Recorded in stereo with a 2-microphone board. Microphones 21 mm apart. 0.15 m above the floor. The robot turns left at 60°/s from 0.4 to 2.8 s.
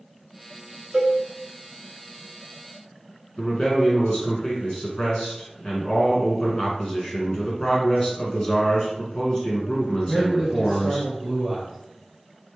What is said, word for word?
The rebellion was completely suppressed, and all open opposition to the progress of the Tsar's proposed improvements and reforms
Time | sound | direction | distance
0.9 | a cowbell | 40° right (ahead or behind) | 0.8 m
3.4 | a man speaking | 40° left (ahead or behind) | 1.4 m
10.1 | a man speaking | 5° left (ahead or behind) | 1.3 m